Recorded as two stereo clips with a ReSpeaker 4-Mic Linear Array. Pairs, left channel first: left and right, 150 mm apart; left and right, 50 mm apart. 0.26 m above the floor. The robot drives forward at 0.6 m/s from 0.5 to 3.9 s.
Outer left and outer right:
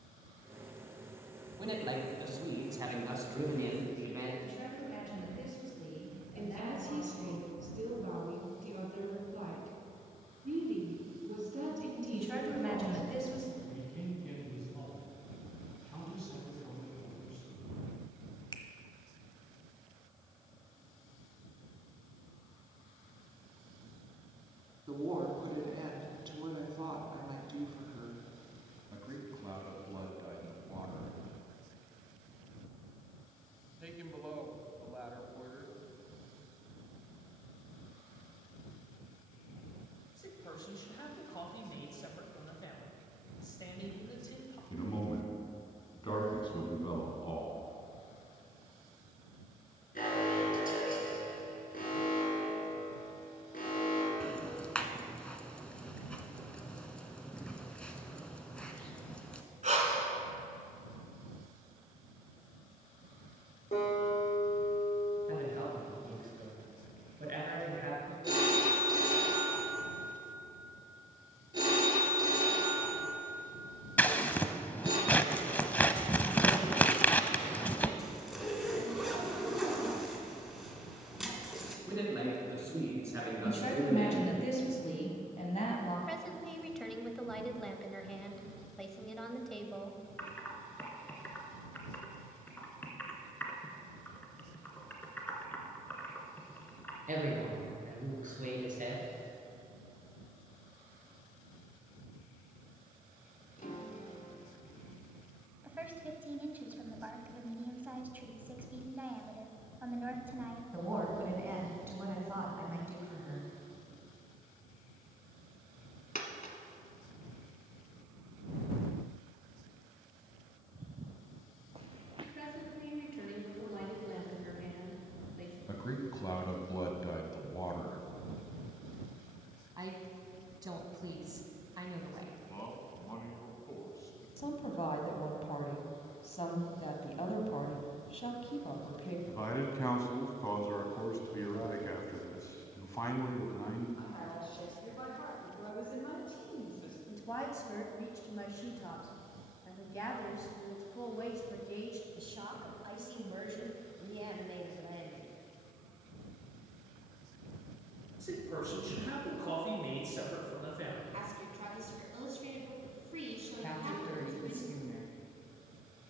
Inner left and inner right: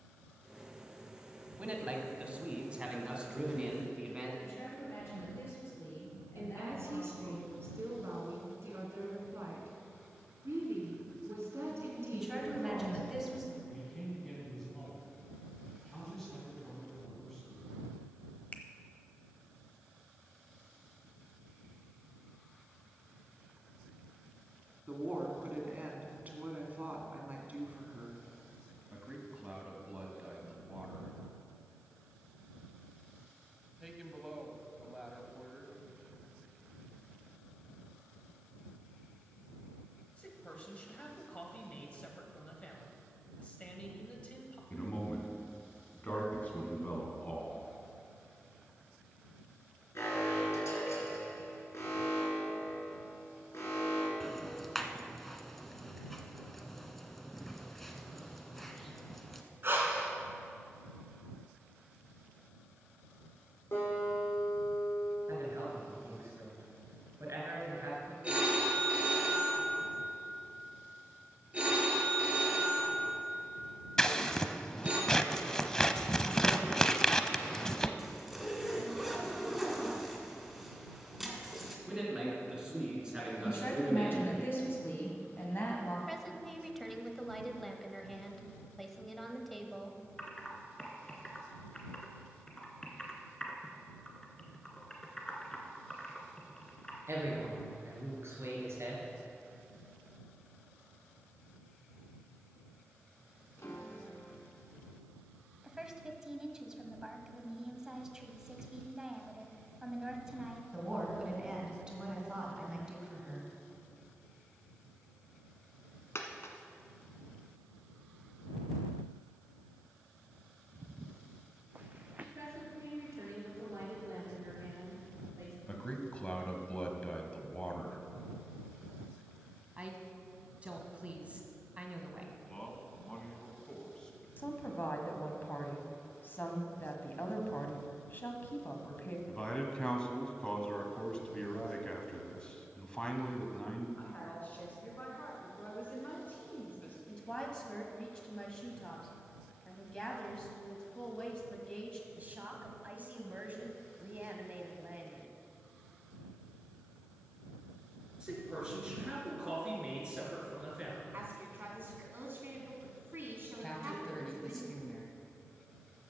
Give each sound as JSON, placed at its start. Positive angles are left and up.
{"t": 1.6, "sound": "a man speaking", "side_deg": -30, "distance_m": 1.5}
{"t": 4.4, "sound": "a woman speaking", "side_deg": 60, "distance_m": 5.0}
{"t": 6.3, "sound": "a woman speaking", "side_deg": -60, "distance_m": 3.0}
{"t": 12.1, "sound": "a woman speaking", "side_deg": 0, "distance_m": 1.8}
{"t": 13.6, "sound": "a man speaking", "side_deg": 5, "distance_m": 2.5}
{"t": 18.5, "sound": "a finger snap", "side_deg": 30, "distance_m": 0.9}
{"t": 24.9, "sound": "a woman speaking", "side_deg": -35, "distance_m": 2.0}
{"t": 28.9, "sound": "a man speaking", "side_deg": -25, "distance_m": 2.0}
{"t": 33.8, "sound": "a woman speaking", "side_deg": -5, "distance_m": 1.5}
{"t": 40.2, "sound": "a man speaking", "side_deg": 25, "distance_m": 1.5}
{"t": 44.7, "sound": "a man speaking", "side_deg": 35, "distance_m": 2.5}
{"t": 50.0, "sound": "an alarm", "side_deg": 70, "distance_m": 3.5}
{"t": 54.2, "sound": "ticking", "side_deg": 5, "distance_m": 1.1}
{"t": 59.6, "sound": "breathing", "side_deg": -50, "distance_m": 2.0}
{"t": 63.7, "sound": "a guitar", "side_deg": 55, "distance_m": 4.5}
{"t": 65.3, "sound": "a man speaking", "side_deg": -70, "distance_m": 4.0}
{"t": 68.2, "sound": "a phone ringing", "side_deg": -25, "distance_m": 3.0}
{"t": 74.0, "sound": "scissors", "side_deg": 10, "distance_m": 0.6}
{"t": 78.0, "sound": "a zipper", "side_deg": 0, "distance_m": 2.5}
{"t": 81.9, "sound": "a man speaking", "side_deg": -20, "distance_m": 3.0}
{"t": 83.4, "sound": "a woman speaking", "side_deg": 45, "distance_m": 1.9}
{"t": 86.1, "sound": "a woman speaking", "side_deg": 5, "distance_m": 1.2}
{"t": 90.2, "sound": "typing on a keyboard", "side_deg": 15, "distance_m": 1.8}
{"t": 97.1, "sound": "a man speaking", "side_deg": -60, "distance_m": 4.0}
{"t": 103.6, "sound": "a piano", "side_deg": 65, "distance_m": 1.6}
{"t": 105.6, "sound": "a woman speaking", "side_deg": -10, "distance_m": 1.3}
{"t": 110.7, "sound": "a woman speaking", "side_deg": -15, "distance_m": 2.5}
{"t": 116.2, "sound": "a dropped coin", "side_deg": 60, "distance_m": 1.3}
{"t": 120.8, "sound": "footsteps", "side_deg": -70, "distance_m": 0.5}
{"t": 122.3, "sound": "a woman speaking", "side_deg": -75, "distance_m": 4.5}
{"t": 125.7, "sound": "a man speaking", "side_deg": 25, "distance_m": 1.2}
{"t": 129.8, "sound": "a woman speaking", "side_deg": -25, "distance_m": 1.6}
{"t": 132.4, "sound": "a man speaking", "side_deg": 20, "distance_m": 2.0}
{"t": 134.4, "sound": "a woman speaking", "side_deg": 45, "distance_m": 1.5}
{"t": 139.3, "sound": "a man speaking", "side_deg": 20, "distance_m": 1.5}
{"t": 144.0, "sound": "a woman speaking", "side_deg": 35, "distance_m": 3.0}
{"t": 147.1, "sound": "a woman speaking", "side_deg": 20, "distance_m": 1.3}
{"t": 152.2, "sound": "a woman speaking", "side_deg": -35, "distance_m": 1.7}
{"t": 158.2, "sound": "a man speaking", "side_deg": -20, "distance_m": 3.5}
{"t": 161.1, "sound": "a woman speaking", "side_deg": -45, "distance_m": 2.5}
{"t": 163.6, "sound": "a woman speaking", "side_deg": 15, "distance_m": 1.3}